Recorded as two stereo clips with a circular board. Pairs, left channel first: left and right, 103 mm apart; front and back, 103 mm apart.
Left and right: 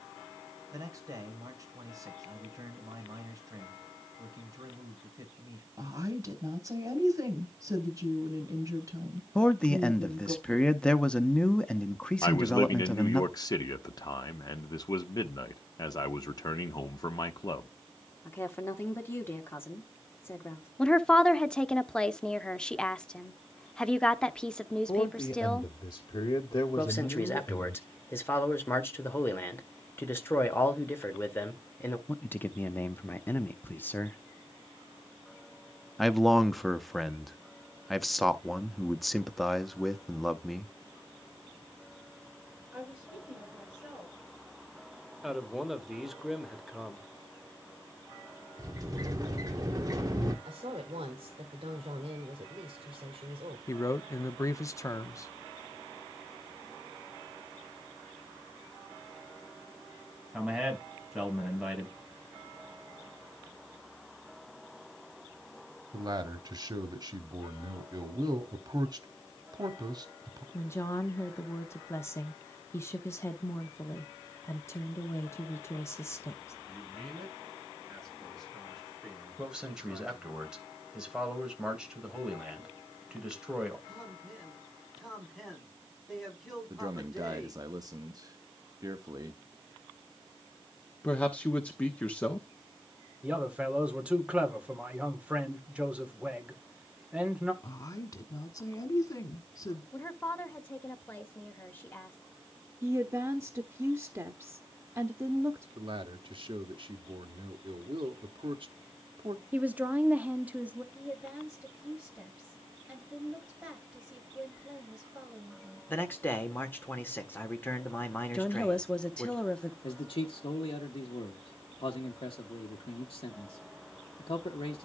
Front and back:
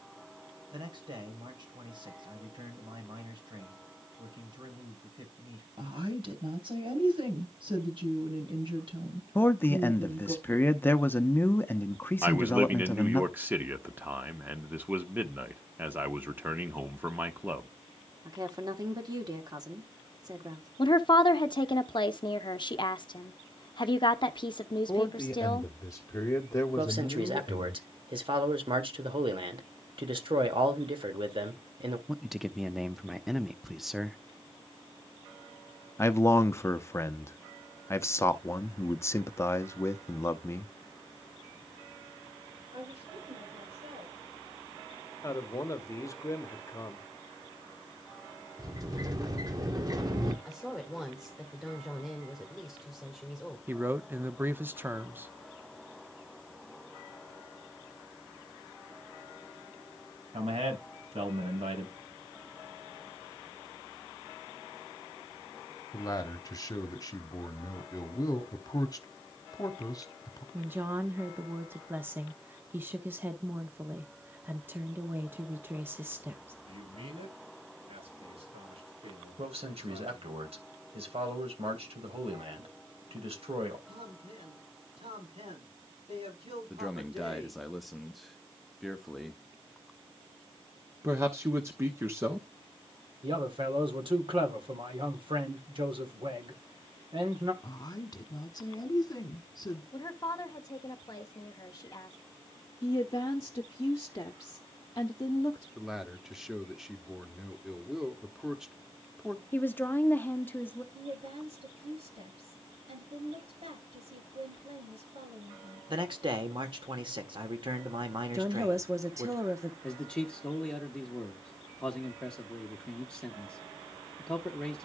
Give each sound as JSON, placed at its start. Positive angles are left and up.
{"t": 0.7, "sound": "a man speaking", "azimuth_deg": -145, "distance_m": 3.5}
{"t": 5.8, "sound": "a woman speaking", "azimuth_deg": -145, "distance_m": 3.5}
{"t": 9.3, "sound": "a man speaking", "azimuth_deg": 25, "distance_m": 0.8}
{"t": 12.2, "sound": "a man speaking", "azimuth_deg": 115, "distance_m": 0.9}
{"t": 18.2, "sound": "a woman speaking", "azimuth_deg": 150, "distance_m": 1.6}
{"t": 20.8, "sound": "a woman speaking", "azimuth_deg": 10, "distance_m": 0.8}
{"t": 24.9, "sound": "a man speaking", "azimuth_deg": 50, "distance_m": 1.2}
{"t": 26.8, "sound": "a man speaking", "azimuth_deg": 155, "distance_m": 1.7}
{"t": 32.1, "sound": "a man speaking", "azimuth_deg": 100, "distance_m": 0.5}
{"t": 36.0, "sound": "a man speaking", "azimuth_deg": 5, "distance_m": 0.7}
{"t": 42.7, "sound": "a woman speaking", "azimuth_deg": -170, "distance_m": 7.5}
{"t": 45.2, "sound": "a man speaking", "azimuth_deg": -5, "distance_m": 1.2}
{"t": 48.6, "sound": "a sliding door", "azimuth_deg": -140, "distance_m": 1.1}
{"t": 50.5, "sound": "a woman speaking", "azimuth_deg": -95, "distance_m": 2.5}
{"t": 53.7, "sound": "a man speaking", "azimuth_deg": 125, "distance_m": 0.7}
{"t": 60.3, "sound": "a man speaking", "azimuth_deg": -175, "distance_m": 3.5}
{"t": 65.9, "sound": "a man speaking", "azimuth_deg": -50, "distance_m": 1.2}
{"t": 70.5, "sound": "a woman speaking", "azimuth_deg": 130, "distance_m": 0.9}
{"t": 76.6, "sound": "a man speaking", "azimuth_deg": 175, "distance_m": 7.0}
{"t": 79.4, "sound": "a man speaking", "azimuth_deg": -175, "distance_m": 3.0}
{"t": 83.9, "sound": "a man speaking", "azimuth_deg": 180, "distance_m": 6.0}
{"t": 86.7, "sound": "a man speaking", "azimuth_deg": -90, "distance_m": 0.8}
{"t": 91.0, "sound": "a man speaking", "azimuth_deg": 150, "distance_m": 1.0}
{"t": 93.2, "sound": "a man speaking", "azimuth_deg": -165, "distance_m": 2.0}
{"t": 97.6, "sound": "a woman speaking", "azimuth_deg": 45, "distance_m": 1.7}
{"t": 99.9, "sound": "a woman speaking", "azimuth_deg": 25, "distance_m": 1.1}
{"t": 102.8, "sound": "a woman speaking", "azimuth_deg": -40, "distance_m": 0.9}
{"t": 105.8, "sound": "a man speaking", "azimuth_deg": -95, "distance_m": 1.4}
{"t": 109.5, "sound": "a woman speaking", "azimuth_deg": -40, "distance_m": 1.0}
{"t": 110.9, "sound": "a woman speaking", "azimuth_deg": -175, "distance_m": 9.5}
{"t": 115.9, "sound": "a man speaking", "azimuth_deg": 155, "distance_m": 1.6}
{"t": 118.3, "sound": "a woman speaking", "azimuth_deg": 160, "distance_m": 0.9}
{"t": 119.8, "sound": "a man speaking", "azimuth_deg": 80, "distance_m": 1.0}